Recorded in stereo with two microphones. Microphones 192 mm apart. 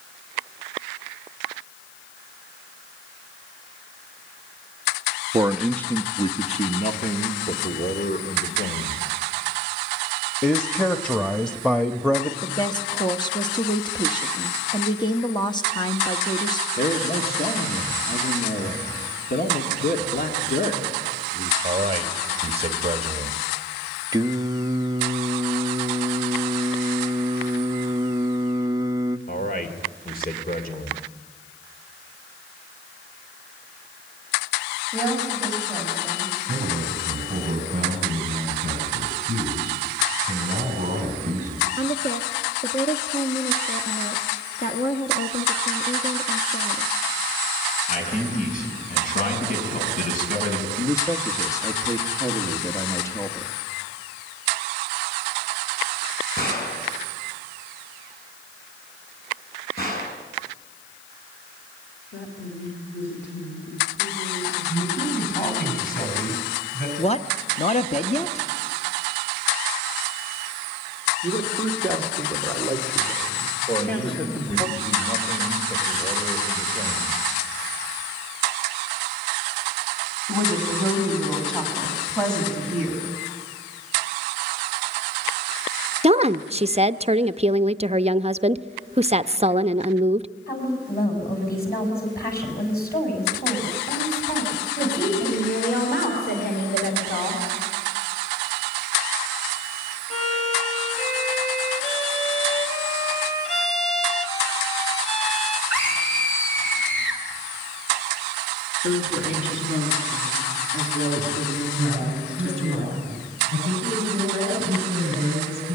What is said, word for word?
For an instant, we could see nothing but the water and the flames. It is characterized by brevity. The best course was to wait patiently and regain the lost time by greater speed. There is no stone here. I mean, uh, but only good black dirt. All right, he said grudgingly. Good. All right, he said grudgingly. On the fifth, the British Prime Minister announced that war had opened between England and France. I came east and tried to get help to discover the... In respect to this, I prayed heavily that I might help her. What? Not a bed yet? You would first got to think of what I like to do. For an instant, we could see nothing but the water and the flames. It was a thrilling little chuckle, pleasant to hear. Done, she said, turning appealingly to her young husband, who sat sullen and unmoved. I won't glow over these novels of passion when the story is told. The deep is really all mouth, said Henry the Dutch doll. Those were anxious moments, as well as Mister Miles. I think it was more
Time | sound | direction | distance
5.3 | a man speaking | 20° right (ahead or behind) | 0.6 m
10.4 | a man speaking | 5° left (ahead or behind) | 0.8 m
12.4 | a woman speaking | 20° left (ahead or behind) | 0.9 m
16.8 | a man speaking | 55° left (ahead or behind) | 1.8 m
21.6 | a man speaking | 30° right (ahead or behind) | 1.4 m
24.1 | singing | 20° right (ahead or behind) | 0.7 m
29.3 | a man speaking | 50° left (ahead or behind) | 2.5 m
34.9 | a woman speaking | centre (ahead or behind) | 5.5 m
36.4 | a man speaking | 35° right (ahead or behind) | 5.5 m
41.8 | a woman speaking | 55° left (ahead or behind) | 1.1 m
47.9 | a man speaking | 45° left (ahead or behind) | 6 m
50.8 | a man speaking | 15° left (ahead or behind) | 1.2 m
56.4 | a gunshot | 55° left (ahead or behind) | 6 m
62.1 | a woman speaking | 65° left (ahead or behind) | 3 m
64.7 | a man speaking | 45° left (ahead or behind) | 5.5 m
67.0 | a man speaking | 35° left (ahead or behind) | 0.9 m
71.2 | a man speaking | 10° left (ahead or behind) | 1.9 m
73.7 | a man speaking | 25° left (ahead or behind) | 4 m
80.3 | a woman speaking | 5° left (ahead or behind) | 4.5 m
86.0 | a woman speaking | 35° right (ahead or behind) | 0.5 m
90.5 | a woman speaking | 50° left (ahead or behind) | 6 m
94.8 | a woman speaking | 60° left (ahead or behind) | 4 m
100.1 | a violin | 30° left (ahead or behind) | 2 m
105.7 | a scream | 70° left (ahead or behind) | 5.5 m
108.8 | a woman speaking | 80° left | 8 m
111.8 | a woman speaking | 30° right (ahead or behind) | 7.5 m